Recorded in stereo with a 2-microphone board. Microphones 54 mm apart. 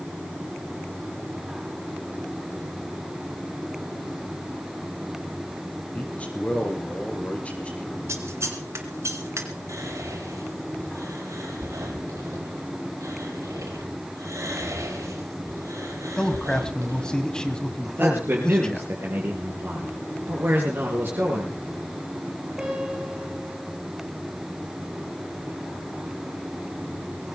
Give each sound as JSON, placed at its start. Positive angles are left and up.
{"t": 6.0, "sound": "a man speaking", "side_deg": 25, "distance_m": 3.0}
{"t": 8.1, "sound": "scissors", "side_deg": -60, "distance_m": 2.5}
{"t": 9.7, "sound": "whispering", "side_deg": -80, "distance_m": 5.5}
{"t": 16.2, "sound": "a man speaking", "side_deg": 15, "distance_m": 1.7}
{"t": 18.0, "sound": "a man speaking", "side_deg": -40, "distance_m": 4.5}
{"t": 22.6, "sound": "a piano", "side_deg": -20, "distance_m": 5.5}